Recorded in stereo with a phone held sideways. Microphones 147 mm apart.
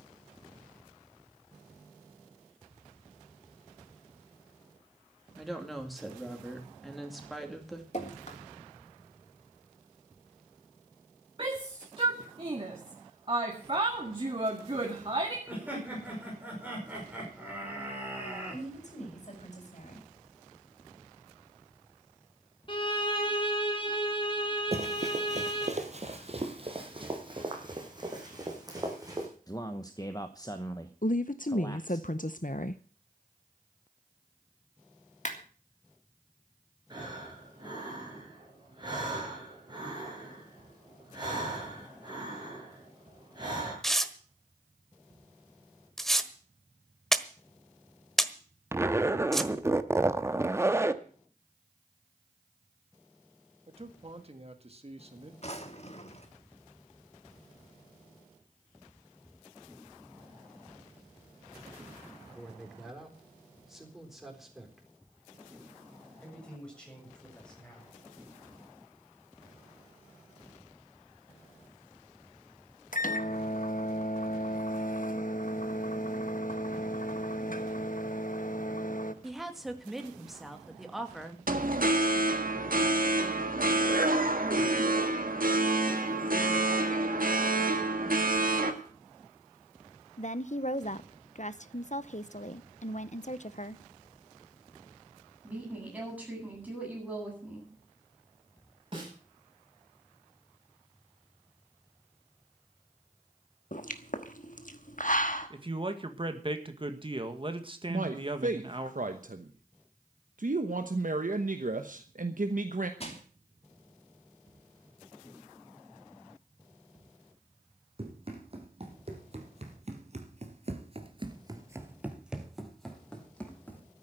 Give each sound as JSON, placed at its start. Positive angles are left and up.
{"t": 5.4, "sound": "a woman speaking", "side_deg": 0, "distance_m": 2.5}
{"t": 7.9, "sound": "dripping", "side_deg": 55, "distance_m": 3.5}
{"t": 11.4, "sound": "a shout", "side_deg": -40, "distance_m": 1.9}
{"t": 15.5, "sound": "laughter", "side_deg": -10, "distance_m": 5.5}
{"t": 18.5, "sound": "a woman speaking", "side_deg": 55, "distance_m": 5.5}
{"t": 22.7, "sound": "a violin", "side_deg": 35, "distance_m": 1.7}
{"t": 24.7, "sound": "running footsteps", "side_deg": -50, "distance_m": 2.0}
{"t": 29.5, "sound": "a man speaking", "side_deg": 25, "distance_m": 1.0}
{"t": 31.0, "sound": "a woman speaking", "side_deg": 70, "distance_m": 0.6}
{"t": 35.2, "sound": "a clap", "side_deg": 55, "distance_m": 3.0}
{"t": 36.9, "sound": "breathing", "side_deg": -30, "distance_m": 7.5}
{"t": 43.8, "sound": "tearing paper", "side_deg": 0, "distance_m": 1.2}
{"t": 48.7, "sound": "a zipper", "side_deg": -20, "distance_m": 0.8}
{"t": 53.7, "sound": "a man speaking", "side_deg": -45, "distance_m": 2.0}
{"t": 55.4, "sound": "a drawer", "side_deg": 50, "distance_m": 1.5}
{"t": 62.3, "sound": "a man speaking", "side_deg": 0, "distance_m": 4.0}
{"t": 66.2, "sound": "a man speaking", "side_deg": 5, "distance_m": 7.5}
{"t": 72.9, "sound": "a microwave", "side_deg": 70, "distance_m": 1.0}
{"t": 79.2, "sound": "a woman speaking", "side_deg": 0, "distance_m": 2.0}
{"t": 81.5, "sound": "an alarm", "side_deg": -80, "distance_m": 1.6}
{"t": 90.2, "sound": "a woman speaking", "side_deg": 55, "distance_m": 0.8}
{"t": 95.4, "sound": "a woman speaking", "side_deg": -10, "distance_m": 8.5}
{"t": 98.9, "sound": "a snare drum", "side_deg": -35, "distance_m": 8.5}
{"t": 103.7, "sound": "a pop", "side_deg": 65, "distance_m": 1.2}
{"t": 105.5, "sound": "a man speaking", "side_deg": -35, "distance_m": 1.9}
{"t": 107.9, "sound": "a man speaking", "side_deg": -65, "distance_m": 1.1}
{"t": 113.0, "sound": "crushing", "side_deg": 45, "distance_m": 3.0}
{"t": 118.0, "sound": "running footsteps", "side_deg": -40, "distance_m": 4.5}